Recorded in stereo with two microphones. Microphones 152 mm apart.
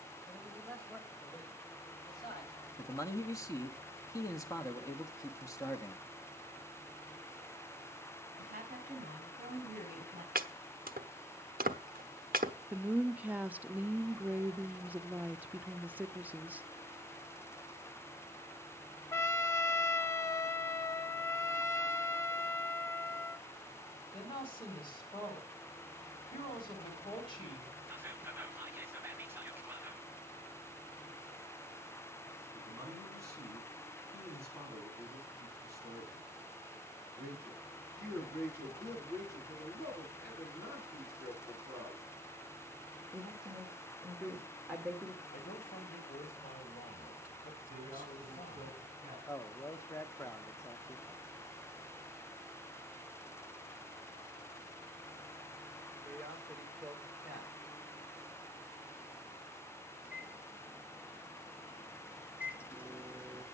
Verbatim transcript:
With the money he received, he and his father were able to keep from starving. The moon cast lean gray beams of light between the cypresses. They're now seen as Sparrow, heroes of the Colchi. With the money he received, he and his father were able to keep from starving. Rachel, dear Rachel, good Rachel, for the love of heaven, not these dreadful crowds. You have to make in Greek. I beg you. It looks like it is my wine. Oh, roast red frog. It's all too much. Curiosity killed the cat.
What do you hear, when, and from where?
0.3 s a man speaking: centre (ahead or behind), 3 m; by 2.7 s 30° left (ahead or behind), 4 m
2.8 s a man speaking: 20° left (ahead or behind), 1.0 m
8.4 s a woman speaking: 55° right (ahead or behind), 4.5 m
10.3 s chopping: 65° right (ahead or behind), 0.9 m
12.7 s a woman speaking: 10° right (ahead or behind), 0.5 m
19.1 s a trumpet: 15° left (ahead or behind), 0.6 m
24.1 s a woman speaking: 30° left (ahead or behind), 4 m
27.9 s whispering: 15° right (ahead or behind), 0.5 m
32.5 s a man speaking: 20° right (ahead or behind), 5.5 m
37.2 s a man speaking: 15° right (ahead or behind), 7.5 m
43.1 s a woman speaking: 5° right (ahead or behind), 2.0 m
45.3 s a man speaking: 55° left (ahead or behind), 1.8 m
47.7 s a man speaking: 30° right (ahead or behind), 6 m
49.3 s a man speaking: 20° left (ahead or behind), 0.6 m
56.0 s a man speaking: 5° right (ahead or behind), 2 m
60.0 s a microwave: 10° right (ahead or behind), 0.7 m